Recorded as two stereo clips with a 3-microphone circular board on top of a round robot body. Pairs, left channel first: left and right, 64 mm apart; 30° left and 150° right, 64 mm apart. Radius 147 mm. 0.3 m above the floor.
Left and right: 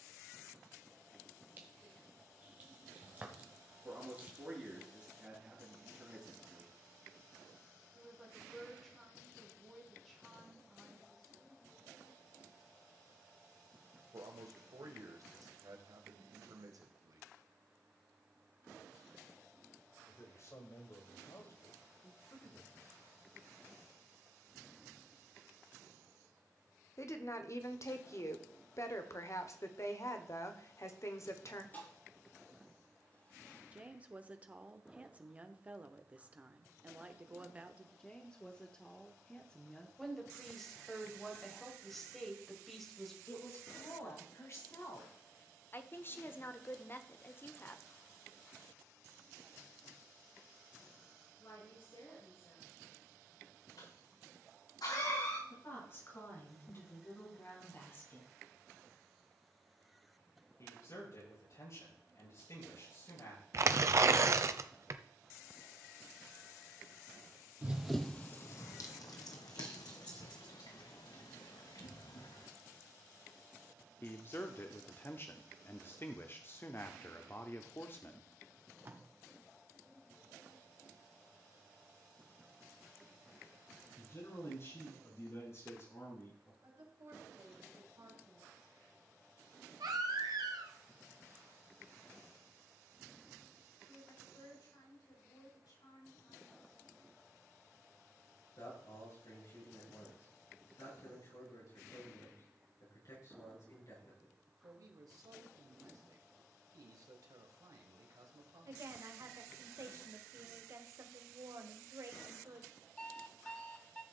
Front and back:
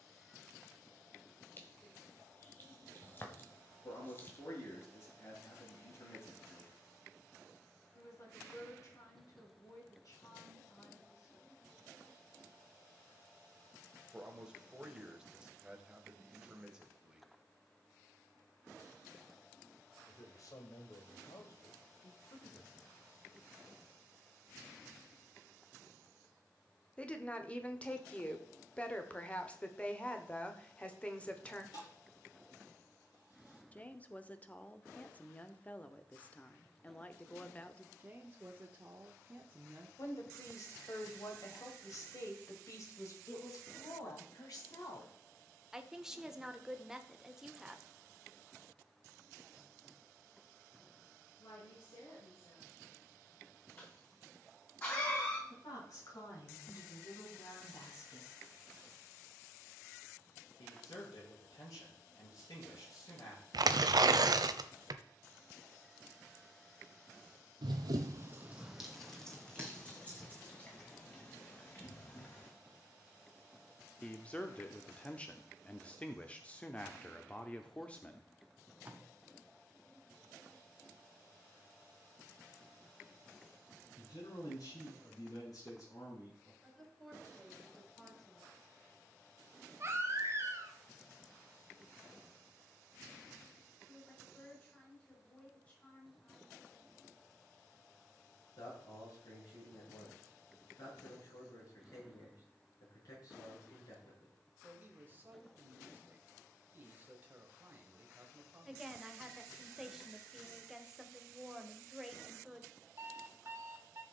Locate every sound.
1.6 s crushing: 30° right, 2 m
3.8 s a man speaking: 15° right, 4.5 m
8.0 s a woman speaking: straight ahead, 5 m
14.1 s a man speaking: 75° right, 1.9 m
20.1 s a man speaking: 50° left, 2 m
27.0 s a woman speaking: 95° left, 1.5 m
31.7 s a thud: 30° left, 5.5 m
33.7 s a woman speaking: 30° right, 1.1 m
38.0 s a woman speaking: 155° left, 1.4 m
40.0 s a woman speaking: 5° left, 3 m
43.3 s a woman speaking: 50° left, 3 m
45.7 s a woman speaking: 130° left, 1.3 m
51.4 s a woman speaking: 50° left, 7 m
53.8 s a cough: 90° left, 4.5 m
55.5 s a woman speaking: 40° left, 5.5 m
60.6 s a man speaking: 55° left, 7.5 m
63.5 s tearing paper: 130° right, 0.7 m
67.6 s running footsteps: 160° right, 0.6 m; by 72.5 s 90° left, 3 m
74.0 s a man speaking: 85° left, 1.0 m
78.8 s tape being pulled: 100° right, 1.7 m
84.0 s a man speaking: 45° left, 6 m
86.6 s a woman speaking: 55° right, 5 m
89.8 s a baby crying: 100° right, 1.2 m
93.9 s a woman speaking: 95° left, 5.5 m
98.6 s a man speaking: 60° left, 6.5 m
104.6 s a man speaking: 95° right, 2.5 m
108.7 s a woman speaking: 65° right, 1.8 m
113.0 s an alarm clock: 160° left, 1.6 m